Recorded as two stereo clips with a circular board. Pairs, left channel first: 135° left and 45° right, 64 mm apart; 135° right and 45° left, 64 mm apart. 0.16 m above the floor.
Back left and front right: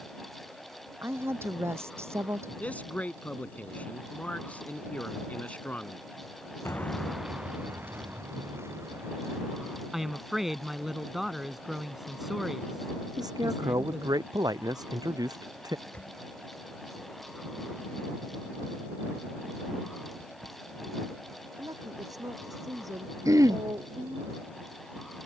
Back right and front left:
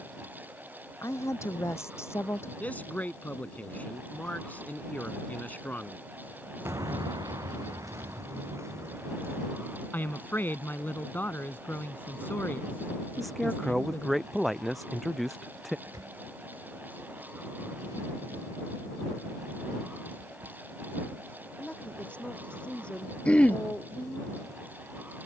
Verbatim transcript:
I had to rest several times. This great publication marks an era in astronomy. I am afraid my little daughter is growing censorious. The Scarecrow, with great politeness, introduced Tick. Lucky it's not season, or we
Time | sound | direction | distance
1.0 | a woman speaking | 95° right | ?
2.6 | a man speaking | straight behind | ?
6.7 | footsteps | 90° left | ?
9.9 | a woman speaking | 130° right | ?
13.2 | a man speaking | 45° right | ?
15.9 | a squeak | 70° left | ?
21.6 | a woman speaking | 60° right | ?
23.2 | throat clearing | 65° right | ?